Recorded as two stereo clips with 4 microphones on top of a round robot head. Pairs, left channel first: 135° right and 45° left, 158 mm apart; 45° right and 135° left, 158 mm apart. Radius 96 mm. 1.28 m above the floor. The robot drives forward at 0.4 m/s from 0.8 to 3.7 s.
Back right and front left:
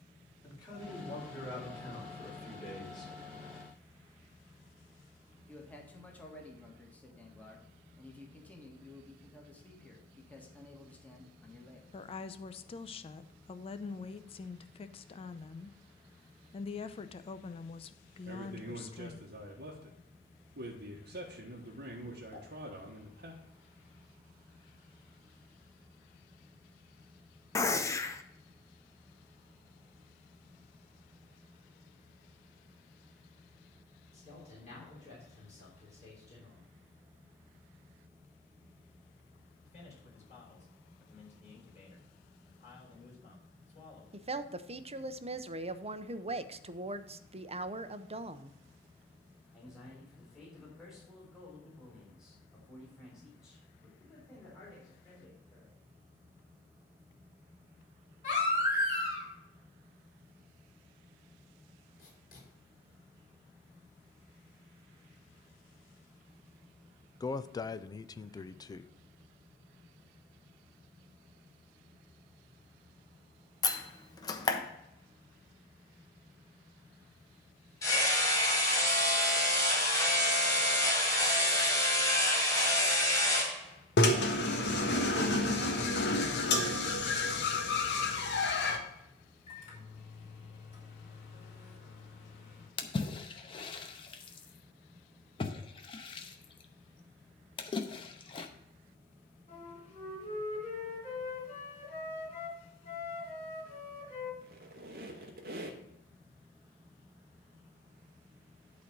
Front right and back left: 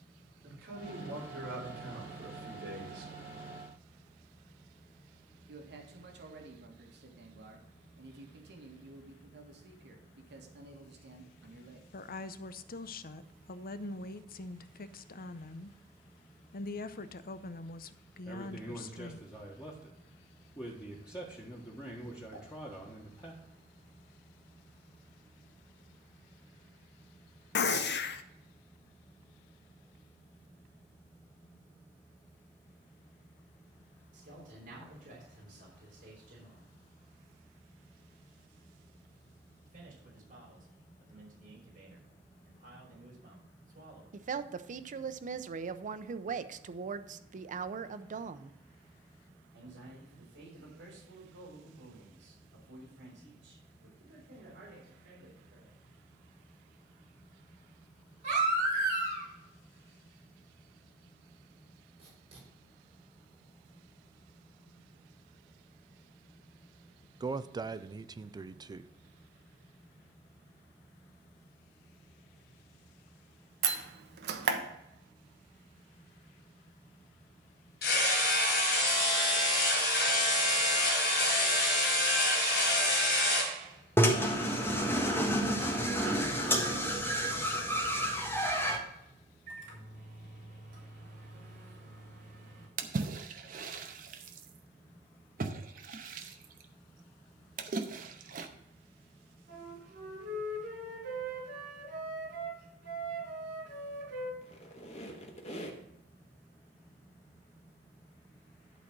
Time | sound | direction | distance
0.4 | a man speaking | 160° left | 4 m
5.5 | a man speaking | 145° left | 1.8 m
11.9 | a woman speaking | 80° right | 0.6 m
18.2 | a man speaking | 25° left | 1.4 m
22.3 | a pop | 170° left | 4 m
27.6 | a gunshot | 65° right | 0.6 m
34.1 | a man speaking | 175° left | 3 m
39.6 | a man speaking | 175° left | 5.5 m
44.1 | a woman speaking | 95° left | 0.7 m
49.5 | a man speaking | 150° left | 3.5 m
54.0 | a man speaking | 155° left | 3.5 m
58.2 | a baby crying | straight behind | 5 m
62.0 | writing | 170° right | 6 m
67.2 | a man speaking | straight behind | 0.6 m
73.6 | a door slam | 155° left | 1.0 m
77.8 | hammering | 65° right | 2 m
84.0 | a drill | 120° right | 1.3 m
89.5 | a microwave | 175° left | 3.5 m
92.8 | a splash | 170° left | 0.8 m
99.5 | a flute | 170° left | 3.5 m
104.4 | a squeak | 10° left | 1.3 m